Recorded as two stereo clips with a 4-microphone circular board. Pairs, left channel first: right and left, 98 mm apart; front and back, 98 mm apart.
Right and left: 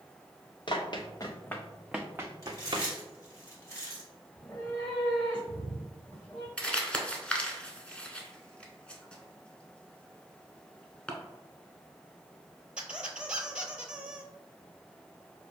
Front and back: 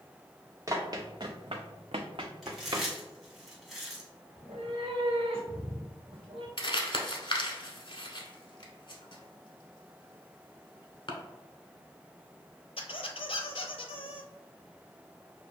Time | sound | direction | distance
0.7 | running footsteps | 125° right | 1.0 m
2.4 | chewing | 95° right | 1.7 m
4.4 | a cat meowing | 160° right | 1.4 m
6.6 | crumpling | 10° right | 0.7 m
12.8 | a squeak | 10° left | 0.6 m